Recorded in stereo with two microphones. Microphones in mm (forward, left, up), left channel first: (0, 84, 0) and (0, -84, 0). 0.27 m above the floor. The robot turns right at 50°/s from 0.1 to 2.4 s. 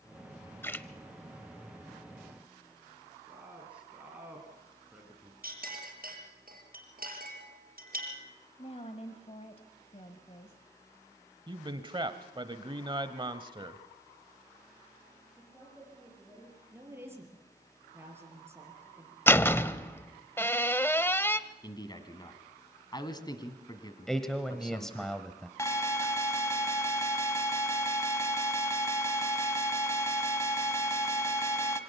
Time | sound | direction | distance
0.6 | a splash | 15° left (ahead or behind) | 0.6 m
3.3 | a man speaking | 10° right (ahead or behind) | 3 m
5.4 | a clink | 60° right (ahead or behind) | 3.5 m
8.6 | a woman speaking | 40° left (ahead or behind) | 1.2 m
11.5 | a man speaking | 30° right (ahead or behind) | 1.1 m
15.4 | a woman speaking | 15° left (ahead or behind) | 7 m
16.7 | a woman speaking | 15° right (ahead or behind) | 4.5 m
19.3 | a door slam | 15° left (ahead or behind) | 0.6 m
21.6 | a man speaking | 25° left (ahead or behind) | 1.8 m
24.1 | a man speaking | 5° left (ahead or behind) | 1.0 m
25.6 | an alarm | 20° left (ahead or behind) | 1.0 m